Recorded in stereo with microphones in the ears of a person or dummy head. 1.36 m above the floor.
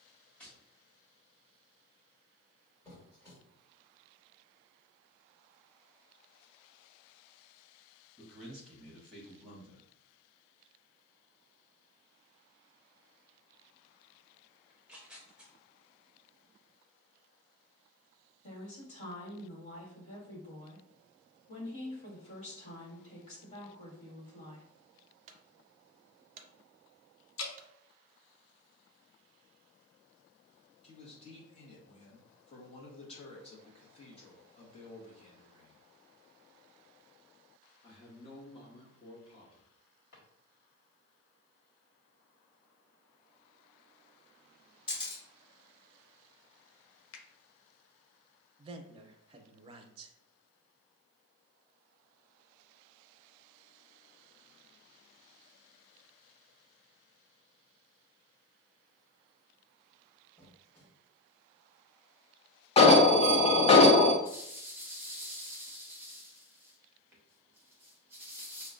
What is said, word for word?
But Kerensky made a fatal blunder. There is a time in the life of every boy when he, for the first time, takes the backward view of life. He was deep in it when, from one of the turrets of the cathedral, a bell began to ring. I have no mama or papa. Ventnor had been right.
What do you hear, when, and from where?
0.4 s tapping: 10° left (ahead or behind), 1.9 m
2.9 s a squeak: 15° left (ahead or behind), 2 m
8.2 s a man speaking: centre (ahead or behind), 1.6 m
14.7 s tearing paper: 5° right (ahead or behind), 0.9 m
18.4 s a woman speaking: 40° left (ahead or behind), 2.0 m
25.3 s a clunk: 40° right (ahead or behind), 0.6 m
27.4 s dripping: 70° left (ahead or behind), 0.9 m
30.8 s a man speaking: 30° left (ahead or behind), 1.1 m
37.8 s a man speaking: 25° left (ahead or behind), 1.2 m
40.1 s a drawer: 55° left (ahead or behind), 1.4 m
44.9 s a camera shutter: 30° left (ahead or behind), 1.7 m
47.1 s a finger snap: 80° left, 0.7 m
48.6 s a man speaking: 30° right (ahead or behind), 0.5 m
60.4 s a squeak: 5° left (ahead or behind), 1.5 m
62.8 s an alarm: 30° left (ahead or behind), 0.5 m
64.2 s a rattle: 5° right (ahead or behind), 0.7 m